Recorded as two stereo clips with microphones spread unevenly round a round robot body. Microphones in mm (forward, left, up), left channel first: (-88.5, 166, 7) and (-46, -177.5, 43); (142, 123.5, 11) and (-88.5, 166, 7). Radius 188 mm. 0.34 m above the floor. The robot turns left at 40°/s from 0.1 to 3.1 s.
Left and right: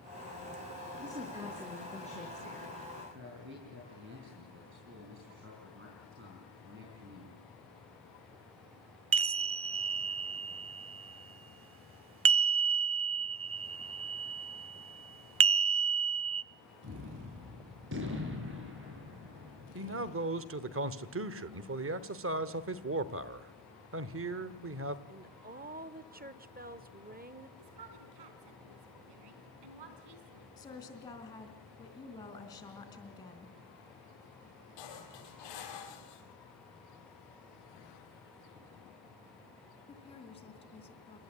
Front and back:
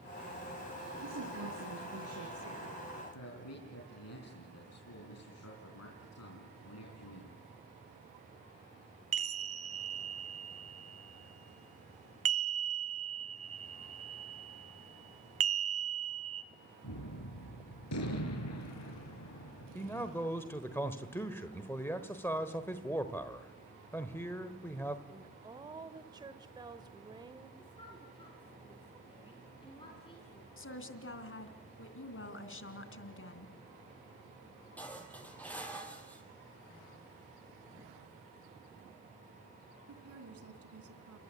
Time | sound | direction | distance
1.0 | a woman speaking | 150° right | 5 m
3.1 | a man speaking | 20° right | 4.5 m
9.1 | a chime | 140° right | 0.7 m
16.8 | a gunshot | 20° right | 4.5 m
19.8 | a man speaking | 85° right | 1.3 m
25.1 | a woman speaking | 135° right | 1.2 m
27.6 | a woman speaking | 85° right | 4.5 m
30.6 | a woman speaking | 20° left | 3.5 m
34.8 | dishes clattering | 75° left | 7 m
39.9 | a woman speaking | 170° left | 3.5 m